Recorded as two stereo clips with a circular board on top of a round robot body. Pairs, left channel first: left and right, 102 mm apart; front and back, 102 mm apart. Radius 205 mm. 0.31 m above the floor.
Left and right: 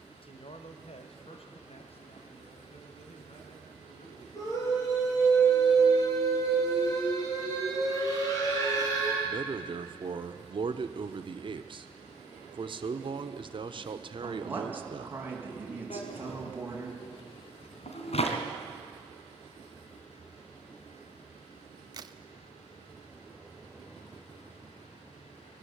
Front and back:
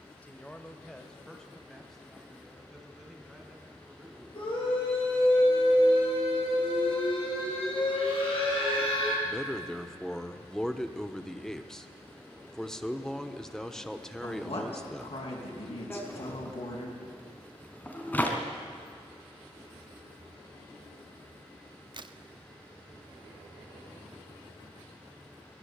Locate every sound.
0.2 s a man speaking: 75° left, 1.8 m; by 4.2 s 90° left, 5 m
4.3 s a scream: 35° left, 10 m
9.2 s a man speaking: 85° right, 1.4 m
14.2 s a woman speaking: 20° right, 4.5 m
15.9 s a drawer: 75° left, 2.0 m
21.9 s a crack: 140° right, 0.8 m